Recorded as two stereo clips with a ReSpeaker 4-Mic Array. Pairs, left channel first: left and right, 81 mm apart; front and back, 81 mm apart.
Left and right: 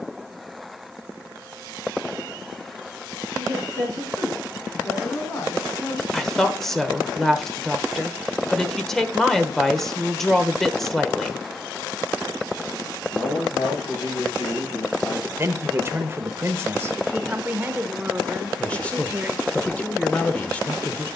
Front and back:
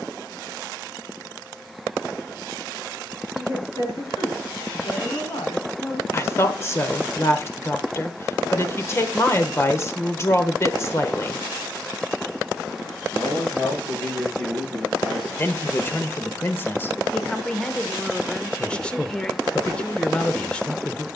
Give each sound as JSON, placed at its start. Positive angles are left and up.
{"t": 3.4, "sound": "a woman speaking", "azimuth_deg": 25, "distance_m": 4.5}
{"t": 6.1, "sound": "a woman speaking", "azimuth_deg": 5, "distance_m": 1.3}
{"t": 13.1, "sound": "a man speaking", "azimuth_deg": 85, "distance_m": 6.5}
{"t": 15.4, "sound": "a man speaking", "azimuth_deg": -50, "distance_m": 1.0}
{"t": 17.1, "sound": "a woman speaking", "azimuth_deg": -70, "distance_m": 0.9}
{"t": 18.6, "sound": "a man speaking", "azimuth_deg": 50, "distance_m": 0.9}